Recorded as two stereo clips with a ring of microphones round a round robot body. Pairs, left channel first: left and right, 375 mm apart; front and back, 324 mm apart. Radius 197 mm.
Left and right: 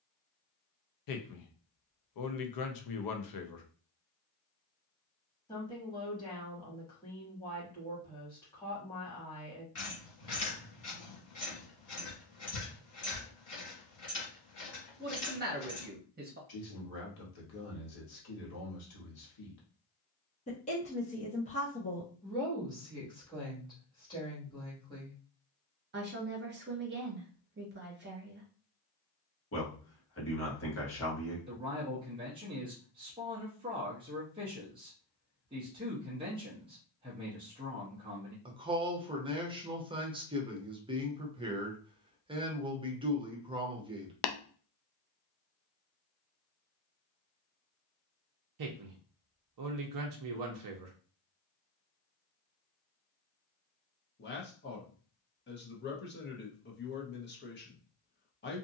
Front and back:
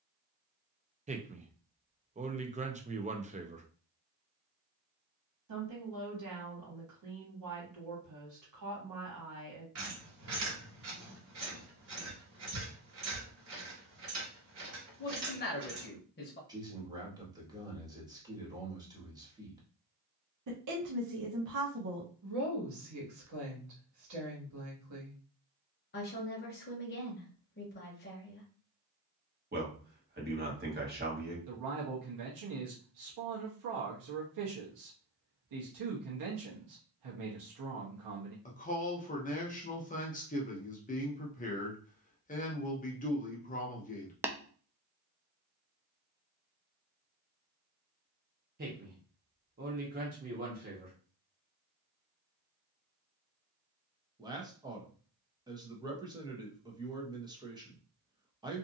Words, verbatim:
Take me. Only grant me one favor. Something low down on the clean white doorpost caught my eye and What's the matter with you? His fa- Jason grabbed up the gun as it skidded almost to his feet. This intimacy is impossible. Rose, he exclaimed, staring blankly. I shall never swim again, replied Feria. Well, I do not think I shall be. The rival convention is spawn of frogs or of fishes. These two conventions have made a strong combination. A call for national thanksgiving is being prepared and will be duly promulgated. Take me. Only grant me one favor. Last autumn, as the representative of your administration, I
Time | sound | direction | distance
1.1 | a man speaking | 115° left | 0.7 m
5.5 | a woman speaking | 165° left | 1.9 m
9.8 | a squeak | 140° left | 1.5 m
15.0 | a man speaking | 40° right | 0.9 m
16.5 | a man speaking | 105° left | 1.6 m
20.5 | a woman speaking | 160° left | 1.0 m
22.2 | a woman speaking | 165° left | 1.7 m
25.9 | a woman speaking | 45° right | 0.9 m
29.5 | a man speaking | 130° left | 1.4 m
31.5 | a man speaking | 165° right | 0.8 m
38.5 | a man speaking | 30° right | 0.7 m
44.2 | tapping | 95° left | 0.5 m
48.6 | a man speaking | 120° right | 0.6 m
54.2 | a man speaking | 115° left | 1.0 m